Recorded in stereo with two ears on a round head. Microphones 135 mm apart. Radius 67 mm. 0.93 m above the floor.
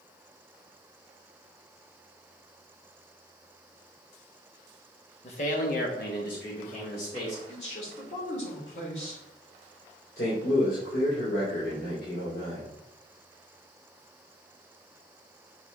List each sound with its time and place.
5.2 s a man speaking: 45° left (ahead or behind), 1.5 m; by 7.4 s 50° left (ahead or behind), 3 m
7.5 s a man speaking: 50° left (ahead or behind), 3.5 m
10.2 s a man speaking: 75° left (ahead or behind), 3 m